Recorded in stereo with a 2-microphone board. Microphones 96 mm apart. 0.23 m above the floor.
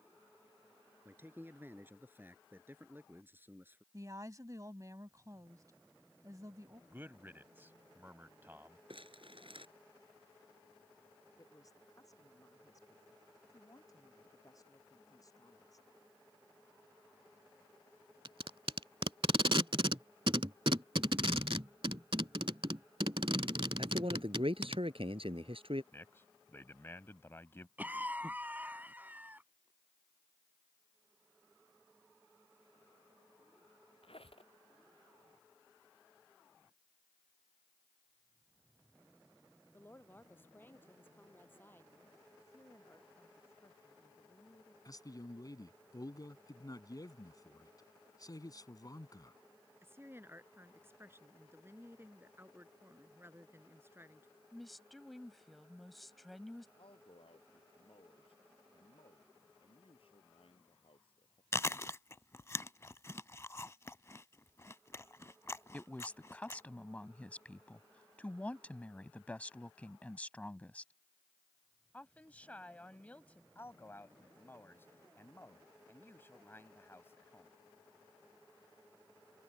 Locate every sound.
1.1 s a man speaking: 20° right (ahead or behind)
3.9 s a woman speaking: 35° right (ahead or behind)
6.9 s a man speaking: 20° right (ahead or behind)
8.9 s crumpling: 65° right (ahead or behind)
11.4 s a woman speaking: 40° left (ahead or behind)
18.2 s tape being pulled: 65° right (ahead or behind)
23.8 s a man speaking: 75° right (ahead or behind)
25.9 s a man speaking: 25° left (ahead or behind)
27.8 s a cough: 20° right (ahead or behind)
34.0 s a squeak: 75° left (ahead or behind)
39.7 s a woman speaking: 20° left (ahead or behind)
42.4 s a woman speaking: 30° left (ahead or behind)
44.9 s a man speaking: 40° left (ahead or behind)
49.8 s a woman speaking: 25° right (ahead or behind)
54.5 s a woman speaking: centre (ahead or behind)
56.8 s a man speaking: 75° left (ahead or behind)
61.5 s chewing: 30° left (ahead or behind)
65.7 s a woman speaking: 15° left (ahead or behind)
71.9 s a woman speaking: 15° left (ahead or behind)
73.5 s a man speaking: 25° left (ahead or behind)